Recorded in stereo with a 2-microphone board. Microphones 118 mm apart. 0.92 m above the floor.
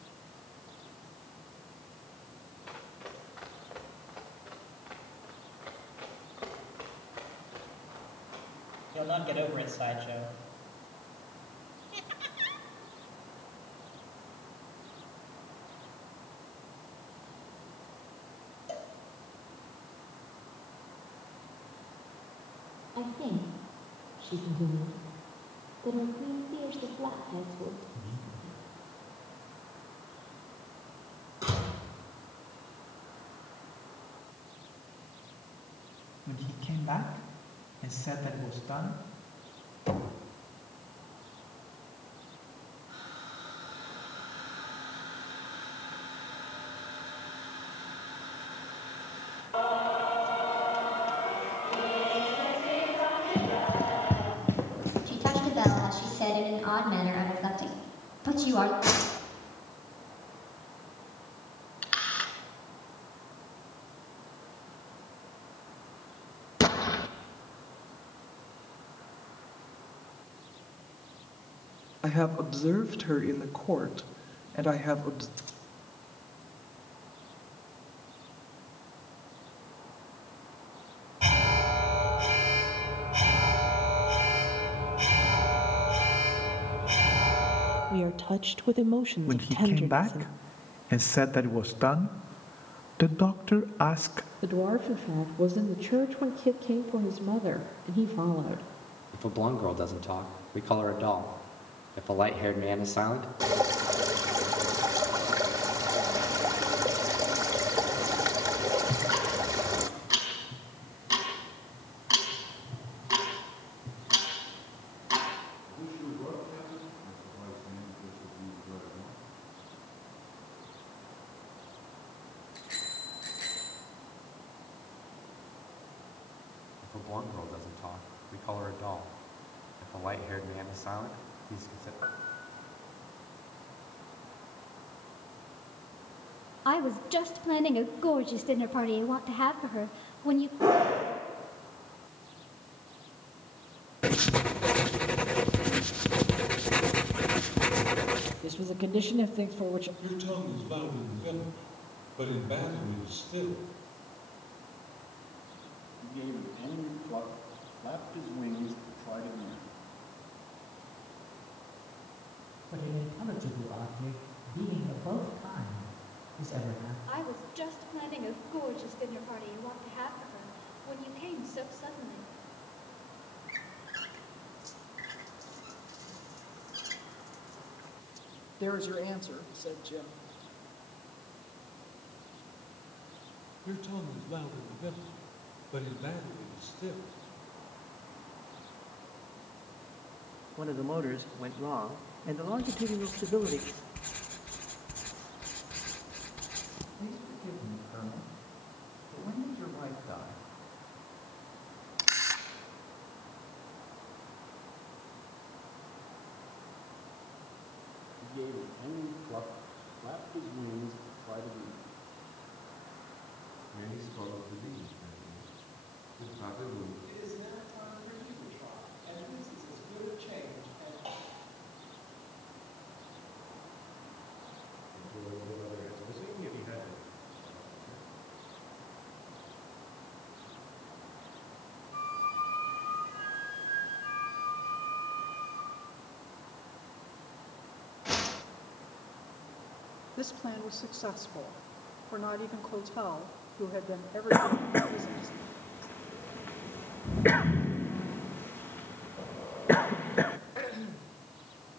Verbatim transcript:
You'll not get over it, Sideshow. I think, she continued, that our queen fears the Flatheads will... When he came back and said that it was done, she touched a bell as she said in an odd manner, unreflecting, "But you are..." I have observed her in the court, and I have observed... We are touched with emotions of tenderness. When he came back and said that it was done, the doctor asked... The dwarf, in fact, was in the church when Kit came for his mother, and he followed. If a blonde girl doesn't talk, we call her a doll. If a light-haired man is silent... If a blonde girl doesn't talk, we call her a doll. If a light-haired man is silent, he's considered... I was just planning a gorgeous dinner party I want to have for her when you... This was a condition of things for which... Your tongue is loud in venom, but in battle it is still. He gave an angry cluck, flapped his wings, and tried again. But an intelligible object, being of both kinds, is ever happy. I was just planning a gorgeous dinner party I want to have for her when you came so suddenly. There is your answer, said Jim. Your tongue is loud in the venom, but in battle it is still. One of the motors went wrong, and the longitudinal stability... Please forgive me, Colonel, but when did your wife die? He gave an angry cluck, flapped his wings, and tried again. Many scholars believe that the Babadook... It is now time for you to try, and this is as good a change as... Enjoy whatever it's missing if he had it. This plan was successful, for not even Clotel, who had been everything in business.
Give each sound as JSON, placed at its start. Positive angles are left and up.
{"t": 2.7, "sound": "running footsteps", "side_deg": 5, "distance_m": 5.0}
{"t": 8.9, "sound": "a man speaking", "side_deg": -70, "distance_m": 4.5}
{"t": 11.9, "sound": "laughter", "side_deg": -65, "distance_m": 1.0}
{"t": 18.7, "sound": "a cowbell", "side_deg": 75, "distance_m": 5.0}
{"t": 22.9, "sound": "a woman speaking", "side_deg": -50, "distance_m": 2.5}
{"t": 27.9, "sound": "breathing", "side_deg": -80, "distance_m": 4.0}
{"t": 31.4, "sound": "a door slam", "side_deg": -30, "distance_m": 6.5}
{"t": 36.3, "sound": "a man speaking", "side_deg": 75, "distance_m": 4.5}
{"t": 39.9, "sound": "knocking", "side_deg": 70, "distance_m": 2.5}
{"t": 42.9, "sound": "crushing", "side_deg": -30, "distance_m": 7.0}
{"t": 49.5, "sound": "singing", "side_deg": 70, "distance_m": 4.0}
{"t": 53.4, "sound": "running footsteps", "side_deg": 15, "distance_m": 2.5}
{"t": 55.1, "sound": "a woman speaking", "side_deg": 35, "distance_m": 6.0}
{"t": 58.8, "sound": "a whoosh", "side_deg": 25, "distance_m": 1.2}
{"t": 61.8, "sound": "a camera shutter", "side_deg": 10, "distance_m": 2.0}
{"t": 66.6, "sound": "an explosion", "side_deg": 30, "distance_m": 0.9}
{"t": 72.0, "sound": "a woman speaking", "side_deg": 0, "distance_m": 1.5}
{"t": 75.4, "sound": "scissors", "side_deg": -20, "distance_m": 1.4}
{"t": 81.2, "sound": "an alarm", "side_deg": -80, "distance_m": 4.0}
{"t": 87.9, "sound": "a woman speaking", "side_deg": -60, "distance_m": 0.5}
{"t": 89.3, "sound": "a man speaking", "side_deg": 15, "distance_m": 0.8}
{"t": 94.4, "sound": "a woman speaking", "side_deg": -70, "distance_m": 1.1}
{"t": 99.1, "sound": "a man speaking", "side_deg": 75, "distance_m": 1.9}
{"t": 103.4, "sound": "dripping", "side_deg": -30, "distance_m": 1.2}
{"t": 108.9, "sound": "ticking", "side_deg": -30, "distance_m": 4.5}
{"t": 115.7, "sound": "a man speaking", "side_deg": 25, "distance_m": 8.5}
{"t": 122.5, "sound": "a bicycle bell", "side_deg": 40, "distance_m": 8.5}
{"t": 126.8, "sound": "a man speaking", "side_deg": 25, "distance_m": 2.5}
{"t": 132.0, "sound": "a piano", "side_deg": -60, "distance_m": 1.2}
{"t": 136.7, "sound": "a woman speaking", "side_deg": 50, "distance_m": 1.0}
{"t": 140.6, "sound": "a scream", "side_deg": -35, "distance_m": 3.0}
{"t": 144.0, "sound": "writing", "side_deg": 10, "distance_m": 0.9}
{"t": 148.4, "sound": "a man speaking", "side_deg": -60, "distance_m": 1.1}
{"t": 150.0, "sound": "a man speaking", "side_deg": -65, "distance_m": 4.5}
{"t": 156.0, "sound": "a man speaking", "side_deg": 75, "distance_m": 5.0}
{"t": 162.7, "sound": "a man speaking", "side_deg": -25, "distance_m": 4.5}
{"t": 167.1, "sound": "a woman speaking", "side_deg": 80, "distance_m": 3.0}
{"t": 173.5, "sound": "a squeak", "side_deg": -30, "distance_m": 0.9}
{"t": 178.6, "sound": "a woman speaking", "side_deg": 40, "distance_m": 1.6}
{"t": 183.7, "sound": "a man speaking", "side_deg": 75, "distance_m": 3.5}
{"t": 190.6, "sound": "a man speaking", "side_deg": -20, "distance_m": 1.3}
{"t": 192.6, "sound": "writing", "side_deg": 15, "distance_m": 1.1}
{"t": 197.0, "sound": "a man speaking", "side_deg": 35, "distance_m": 4.5}
{"t": 202.0, "sound": "a camera shutter", "side_deg": -25, "distance_m": 1.4}
{"t": 208.2, "sound": "a man speaking", "side_deg": -45, "distance_m": 2.5}
{"t": 213.7, "sound": "a man speaking", "side_deg": 35, "distance_m": 6.0}
{"t": 217.1, "sound": "a woman speaking", "side_deg": -65, "distance_m": 7.5}
{"t": 221.1, "sound": "a snare drum", "side_deg": -65, "distance_m": 4.5}
{"t": 225.0, "sound": "a man speaking", "side_deg": 40, "distance_m": 9.5}
{"t": 231.9, "sound": "a flute", "side_deg": 55, "distance_m": 6.0}
{"t": 238.1, "sound": "a whoosh", "side_deg": 0, "distance_m": 0.8}
{"t": 240.2, "sound": "a woman speaking", "side_deg": 40, "distance_m": 1.5}
{"t": 244.3, "sound": "a cough", "side_deg": 20, "distance_m": 0.6}
{"t": 250.6, "sound": "throat clearing", "side_deg": 45, "distance_m": 1.7}